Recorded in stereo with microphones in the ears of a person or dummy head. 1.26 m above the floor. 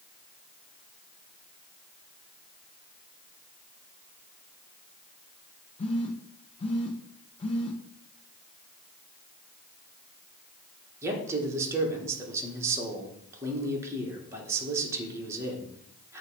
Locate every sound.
5.8 s a phone buzzing: 35° left (ahead or behind), 1.1 m
11.0 s a man speaking: 20° right (ahead or behind), 1.4 m